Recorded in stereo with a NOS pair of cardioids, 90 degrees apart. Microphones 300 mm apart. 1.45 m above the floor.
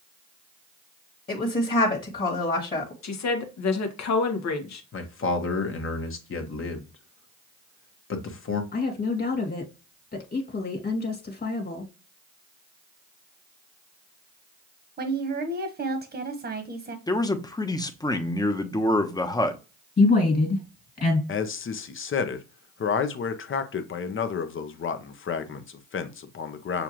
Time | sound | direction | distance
1.3 | a woman speaking | 30° left | 1.8 m
3.0 | a woman speaking | 65° left | 1.3 m
4.9 | a man speaking | 45° left | 1.3 m
8.7 | a woman speaking | 30° left | 2 m
15.0 | a woman speaking | 35° right | 1.2 m
17.1 | a man speaking | 15° left | 0.9 m
20.0 | a woman speaking | 35° left | 2 m
21.3 | a man speaking | 40° left | 0.8 m